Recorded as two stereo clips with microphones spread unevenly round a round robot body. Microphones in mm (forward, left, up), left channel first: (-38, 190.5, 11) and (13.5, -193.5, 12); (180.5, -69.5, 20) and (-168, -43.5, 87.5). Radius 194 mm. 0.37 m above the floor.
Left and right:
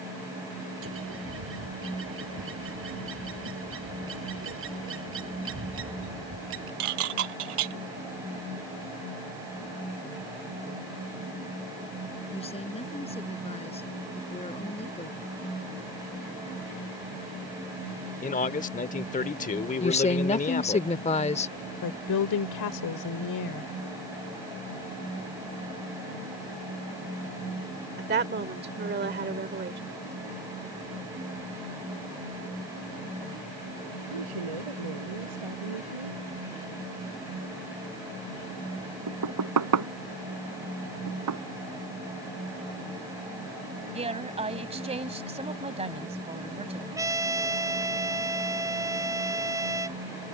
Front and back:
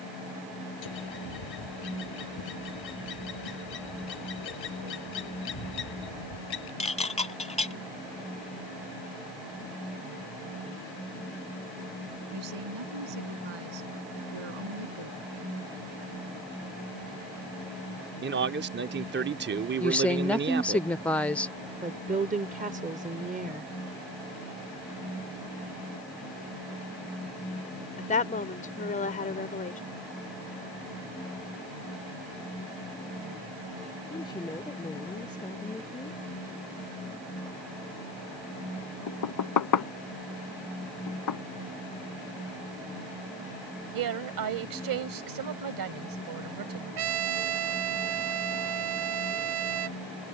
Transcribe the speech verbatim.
You say nothing signifies your neighbor. In August nineteen thirty-two, we you were living in Minneapolis. You say nothing signifies like building castles in the air. At that moment, Marilla had a revelation. Didn't you know that Marilla was talking with you? Here, I exchanged some of my diamonds for return.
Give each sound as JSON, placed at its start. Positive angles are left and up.
{"t": 0.8, "sound": "a bird", "azimuth_deg": -25}
{"t": 6.8, "sound": "dishes clattering", "azimuth_deg": -80}
{"t": 12.3, "sound": "a woman speaking", "azimuth_deg": 175}
{"t": 18.2, "sound": "a man speaking", "azimuth_deg": 135}
{"t": 19.8, "sound": "a woman speaking", "azimuth_deg": 50}
{"t": 21.8, "sound": "a woman speaking", "azimuth_deg": 105}
{"t": 28.0, "sound": "a woman speaking", "azimuth_deg": -35}
{"t": 34.1, "sound": "a woman speaking", "azimuth_deg": -85}
{"t": 39.1, "sound": "knocking", "azimuth_deg": -35}
{"t": 43.9, "sound": "a woman speaking", "azimuth_deg": -155}
{"t": 47.0, "sound": "a trumpet", "azimuth_deg": -165}